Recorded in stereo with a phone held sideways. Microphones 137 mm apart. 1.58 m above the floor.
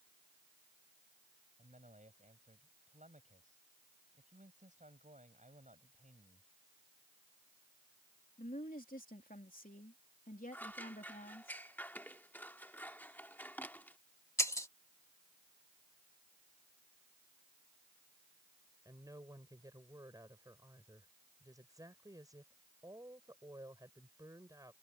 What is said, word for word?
And Menelaus answered, Telemachus, if you insist on going, I will not detain you. The moon is distant from the sea, and yet within the hands. And no one can get a word out of her either. It is exactly as if all the oil had been burned out.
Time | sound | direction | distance
1.6 | a man speaking | 60° right (ahead or behind) | ?
8.4 | a woman speaking | 80° left | ?
10.5 | scissors | 15° left (ahead or behind) | ?
14.4 | breaking glass | 20° left (ahead or behind) | ?
18.9 | a woman speaking | 25° right (ahead or behind) | ?